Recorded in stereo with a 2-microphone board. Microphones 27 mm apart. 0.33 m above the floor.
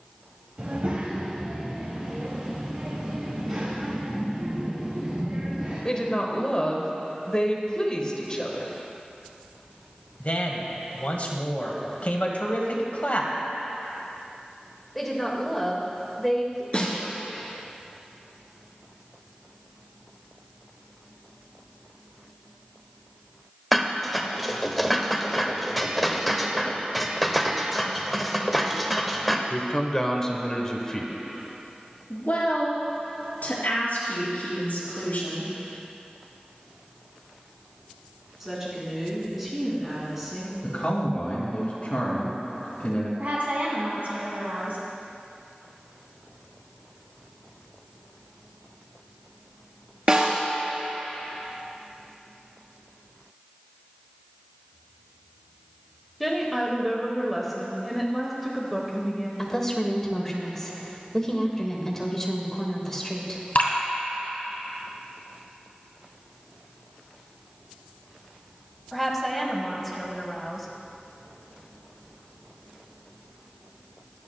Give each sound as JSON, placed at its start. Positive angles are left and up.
{"t": 0.6, "sound": "a child speaking", "side_deg": -55, "distance_m": 1.1}
{"t": 5.8, "sound": "a woman speaking", "side_deg": 25, "distance_m": 1.2}
{"t": 10.2, "sound": "a man speaking", "side_deg": 50, "distance_m": 1.6}
{"t": 14.9, "sound": "a woman speaking", "side_deg": 0, "distance_m": 1.3}
{"t": 16.7, "sound": "a snare drum", "side_deg": 35, "distance_m": 2.0}
{"t": 23.7, "sound": "dishes clattering", "side_deg": 0, "distance_m": 0.8}
{"t": 29.5, "sound": "a man speaking", "side_deg": 20, "distance_m": 0.9}
{"t": 32.1, "sound": "a woman speaking", "side_deg": 60, "distance_m": 4.0}
{"t": 38.4, "sound": "a woman speaking", "side_deg": -5, "distance_m": 3.5}
{"t": 40.6, "sound": "a man speaking", "side_deg": 40, "distance_m": 3.5}
{"t": 43.2, "sound": "a woman speaking", "side_deg": -60, "distance_m": 2.5}
{"t": 50.1, "sound": "a snare drum", "side_deg": -40, "distance_m": 3.5}
{"t": 56.2, "sound": "a woman speaking", "side_deg": 0, "distance_m": 1.0}
{"t": 59.4, "sound": "a woman speaking", "side_deg": 15, "distance_m": 1.4}
{"t": 63.5, "sound": "dripping", "side_deg": 60, "distance_m": 2.5}
{"t": 68.9, "sound": "a woman speaking", "side_deg": 0, "distance_m": 1.5}